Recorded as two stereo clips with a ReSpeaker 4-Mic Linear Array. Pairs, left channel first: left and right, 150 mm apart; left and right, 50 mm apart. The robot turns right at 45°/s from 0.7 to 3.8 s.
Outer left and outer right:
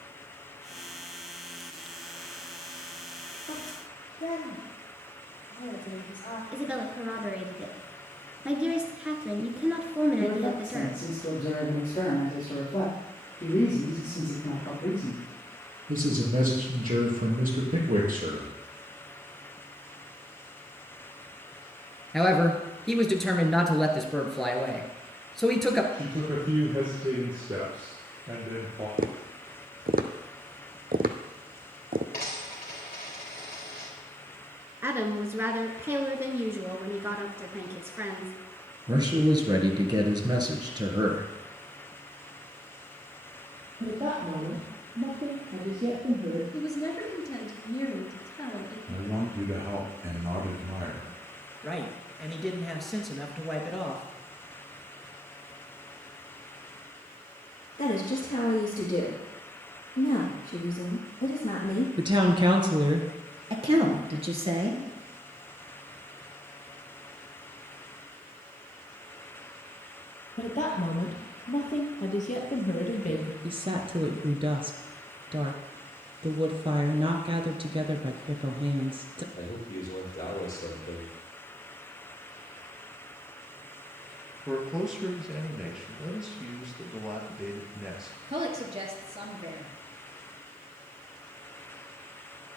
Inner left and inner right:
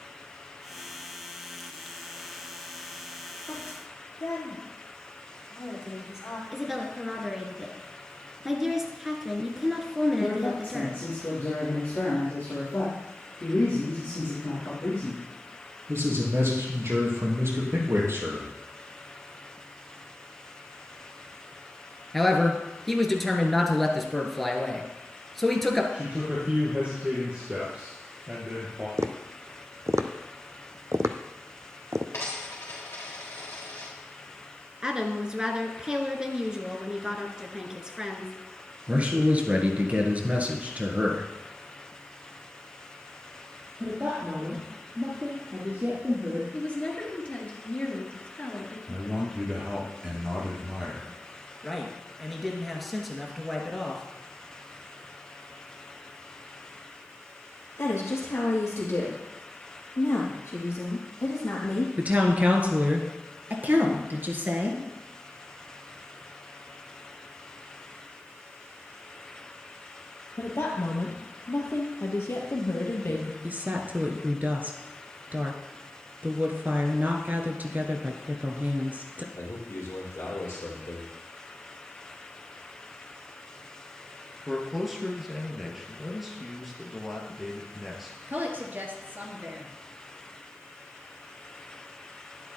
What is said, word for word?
Isabella corroborated it. My dearest Catherine, you cannot form an idea of the term. Since to observe and experiment is to reflect. Be reasoned since it cannot help reason. This is a messenger from Mister Pickwick, sir. However, he was determined not to let this bird fly away. So he took up... He took a few hesitating steps, and then paused. Adam was rather paler than usual when he got up to thank his friends. Mercer was ready to get his message to her. But at that moment, nothing had as yet been heard. He was never content merely to tell it. I want you to help and not admire. Right, and he didn't have sense enough to wipe it off. That is just how I used to do. No, she resumed, it is not me. The town councillor. A count, did you say? But at that moment, nothing had as yet been heard of David. He sat till it grew dusk, dark, the wood fire not gathered together by fickle winds. I hope these weren't doubtless something. For a closer examination, let us use the dilapidated nest. Poet suggests some there.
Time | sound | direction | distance
3.5 | a woman speaking | 50° left (ahead or behind) | 4 m
6.5 | a woman speaking | 10° right (ahead or behind) | 1.3 m
10.2 | a man speaking | 35° left (ahead or behind) | 4.5 m
15.9 | a man speaking | 65° right (ahead or behind) | 3 m
22.1 | a man speaking | 5° left (ahead or behind) | 1.4 m
25.9 | a man speaking | 30° right (ahead or behind) | 2 m
29.0 | tapping | 80° right | 0.7 m
32.1 | a dropped coin | 75° left (ahead or behind) | 4 m
34.8 | a woman speaking | 15° right (ahead or behind) | 1.1 m
38.9 | a man speaking | 30° right (ahead or behind) | 1.5 m
43.8 | a woman speaking | 40° right (ahead or behind) | 2.5 m
46.5 | a woman speaking | 25° left (ahead or behind) | 2 m
48.9 | a man speaking | 20° right (ahead or behind) | 3 m
51.6 | a man speaking | centre (ahead or behind) | 1.7 m
57.8 | a woman speaking | 65° left (ahead or behind) | 3.5 m
62.0 | a woman speaking | 30° right (ahead or behind) | 1.4 m
63.5 | a woman speaking | 40° right (ahead or behind) | 1.6 m
70.4 | a woman speaking | 55° left (ahead or behind) | 2 m
73.4 | a woman speaking | 35° right (ahead or behind) | 1.3 m
79.3 | a man speaking | 70° left (ahead or behind) | 3.5 m
84.5 | a man speaking | 5° right (ahead or behind) | 2.0 m
88.3 | a woman speaking | 40° right (ahead or behind) | 2 m